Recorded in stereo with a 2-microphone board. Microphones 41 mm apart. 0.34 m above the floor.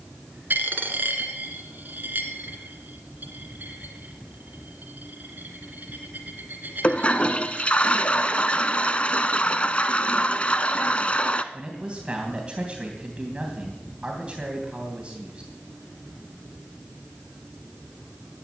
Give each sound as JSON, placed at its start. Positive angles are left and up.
{"t": 0.5, "sound": "a dropped coin", "side_deg": -55, "distance_m": 2.5}
{"t": 6.8, "sound": "a toilet flushing", "side_deg": 30, "distance_m": 0.8}
{"t": 11.5, "sound": "a man speaking", "side_deg": -25, "distance_m": 3.0}